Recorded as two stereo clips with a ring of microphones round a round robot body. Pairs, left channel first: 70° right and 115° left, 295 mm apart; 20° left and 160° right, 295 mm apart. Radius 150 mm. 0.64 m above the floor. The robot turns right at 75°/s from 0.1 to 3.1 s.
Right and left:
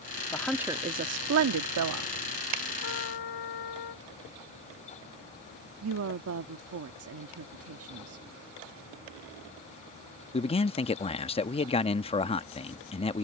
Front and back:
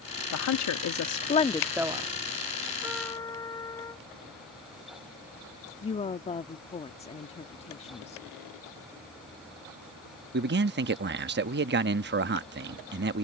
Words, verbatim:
The hunter is a splendid fellow." "You are above reports and interpretations." We began to think at last that we had got in for a hot thing, and that we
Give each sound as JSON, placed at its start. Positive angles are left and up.
{"t": 0.3, "sound": "a woman speaking", "azimuth_deg": 10}
{"t": 2.8, "sound": "a trumpet", "azimuth_deg": -80}
{"t": 5.8, "sound": "a woman speaking", "azimuth_deg": 90}
{"t": 10.3, "sound": "a man speaking", "azimuth_deg": -130}